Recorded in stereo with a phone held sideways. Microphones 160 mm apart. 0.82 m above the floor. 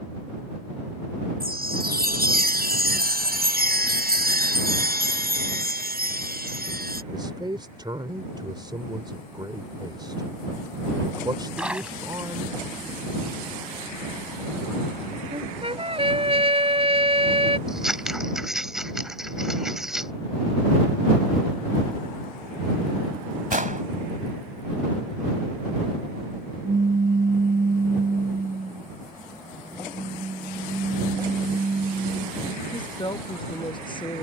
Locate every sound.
1.4 s a chime: 80° right
7.1 s a man speaking: 30° right (ahead or behind)
11.6 s a splash: 5° right (ahead or behind)
15.3 s a trumpet: 35° right (ahead or behind)
17.7 s scissors: 5° right (ahead or behind)
23.5 s an explosion: 60° right (ahead or behind)
26.6 s a pop: 65° right (ahead or behind)
32.7 s a woman speaking: 30° left (ahead or behind)